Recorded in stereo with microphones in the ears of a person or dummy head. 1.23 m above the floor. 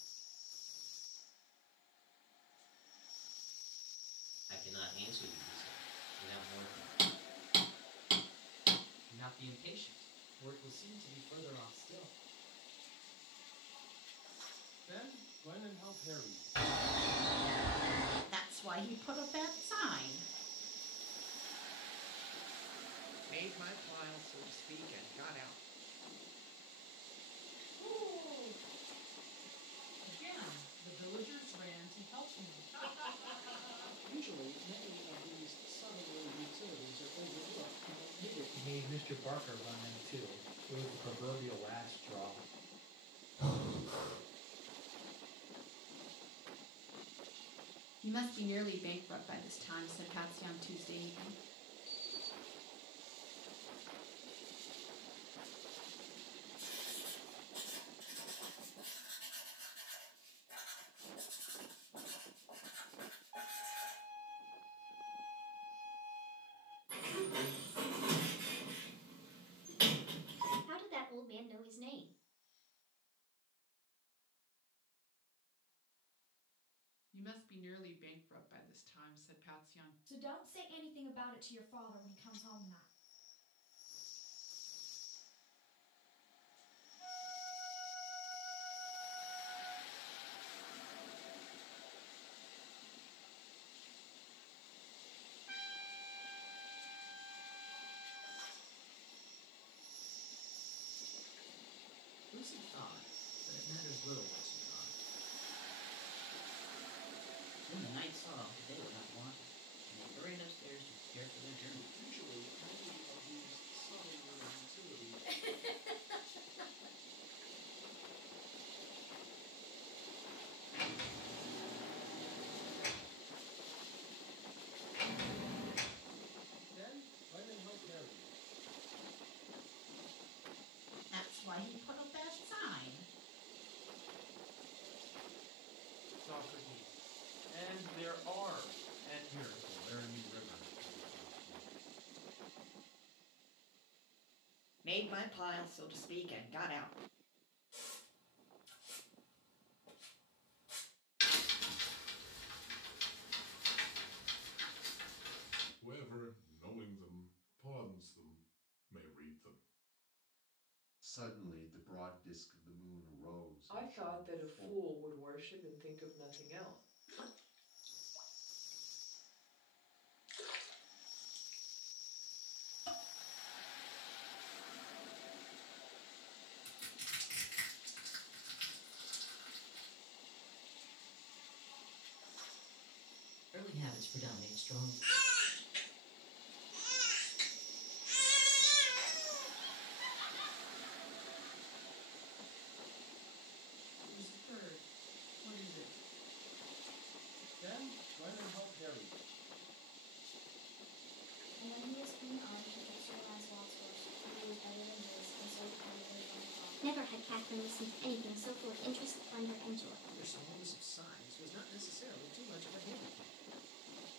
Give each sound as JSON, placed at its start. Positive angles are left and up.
{"t": 4.5, "sound": "a man speaking", "side_deg": 40, "distance_m": 1.6}
{"t": 7.0, "sound": "hammering", "side_deg": -30, "distance_m": 1.1}
{"t": 9.1, "sound": "a man speaking", "side_deg": 35, "distance_m": 1.3}
{"t": 14.9, "sound": "a man speaking", "side_deg": 20, "distance_m": 1.4}
{"t": 16.6, "sound": "a bird", "side_deg": 35, "distance_m": 1.7}
{"t": 18.3, "sound": "a woman speaking", "side_deg": -5, "distance_m": 0.5}
{"t": 23.3, "sound": "a woman speaking", "side_deg": -55, "distance_m": 0.5}
{"t": 27.8, "sound": "a woman speaking", "side_deg": 10, "distance_m": 1.3}
{"t": 32.7, "sound": "laughter", "side_deg": 5, "distance_m": 1.4}
{"t": 34.1, "sound": "a man speaking", "side_deg": -25, "distance_m": 0.5}
{"t": 38.5, "sound": "a man speaking", "side_deg": 20, "distance_m": 1.5}
{"t": 43.4, "sound": "breathing", "side_deg": 35, "distance_m": 1.5}
{"t": 48.0, "sound": "a woman speaking", "side_deg": 15, "distance_m": 0.6}
{"t": 51.9, "sound": "an alarm clock", "side_deg": 50, "distance_m": 0.8}
{"t": 56.6, "sound": "writing", "side_deg": 25, "distance_m": 1.1}
{"t": 63.3, "sound": "a violin", "side_deg": -25, "distance_m": 0.9}
{"t": 66.9, "sound": "a sliding door", "side_deg": -15, "distance_m": 0.9}
{"t": 70.7, "sound": "a woman speaking", "side_deg": -30, "distance_m": 1.1}
{"t": 77.1, "sound": "a woman speaking", "side_deg": 55, "distance_m": 0.7}
{"t": 80.1, "sound": "a woman speaking", "side_deg": 35, "distance_m": 1.8}
{"t": 87.0, "sound": "a flute", "side_deg": 10, "distance_m": 0.6}
{"t": 95.5, "sound": "a trumpet", "side_deg": -10, "distance_m": 0.6}
{"t": 102.3, "sound": "a man speaking", "side_deg": 40, "distance_m": 0.7}
{"t": 107.7, "sound": "a man speaking", "side_deg": 40, "distance_m": 0.9}
{"t": 112.0, "sound": "a man speaking", "side_deg": 5, "distance_m": 1.0}
{"t": 115.2, "sound": "a giggle", "side_deg": 50, "distance_m": 0.5}
{"t": 120.7, "sound": "a sliding door", "side_deg": 50, "distance_m": 0.6}
{"t": 126.8, "sound": "a man speaking", "side_deg": 20, "distance_m": 1.4}
{"t": 131.1, "sound": "a woman speaking", "side_deg": 60, "distance_m": 1.1}
{"t": 136.3, "sound": "a man speaking", "side_deg": 10, "distance_m": 0.8}
{"t": 139.3, "sound": "a man speaking", "side_deg": 85, "distance_m": 1.1}
{"t": 144.8, "sound": "a woman speaking", "side_deg": 25, "distance_m": 0.6}
{"t": 147.7, "sound": "a squeak", "side_deg": 65, "distance_m": 0.8}
{"t": 151.2, "sound": "a crack", "side_deg": 50, "distance_m": 1.1}
{"t": 155.8, "sound": "a man speaking", "side_deg": 50, "distance_m": 1.1}
{"t": 161.0, "sound": "a man speaking", "side_deg": 40, "distance_m": 0.9}
{"t": 163.7, "sound": "a woman speaking", "side_deg": -15, "distance_m": 1.1}
{"t": 167.1, "sound": "a splash", "side_deg": 70, "distance_m": 0.5}
{"t": 172.9, "sound": "dishes clattering", "side_deg": 30, "distance_m": 1.5}
{"t": 176.7, "sound": "crushing", "side_deg": 35, "distance_m": 1.2}
{"t": 183.5, "sound": "a man speaking", "side_deg": 35, "distance_m": 1.4}
{"t": 185.0, "sound": "a baby crying", "side_deg": 35, "distance_m": 1.0}
{"t": 189.6, "sound": "laughter", "side_deg": 35, "distance_m": 1.6}
{"t": 194.1, "sound": "a woman speaking", "side_deg": 75, "distance_m": 1.1}
{"t": 197.6, "sound": "a man speaking", "side_deg": -15, "distance_m": 1.3}
{"t": 201.6, "sound": "a woman speaking", "side_deg": 45, "distance_m": 0.8}
{"t": 206.8, "sound": "a woman speaking", "side_deg": -30, "distance_m": 0.7}
{"t": 210.2, "sound": "a man speaking", "side_deg": 50, "distance_m": 0.6}